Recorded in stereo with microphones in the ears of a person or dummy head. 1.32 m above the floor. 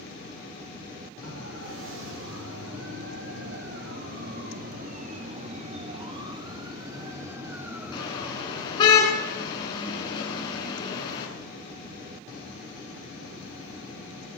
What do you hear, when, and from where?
1.2 s a siren: 85° right, 5 m; by 8.9 s centre (ahead or behind), 4.5 m
7.9 s a car horn: 25° left (ahead or behind), 7 m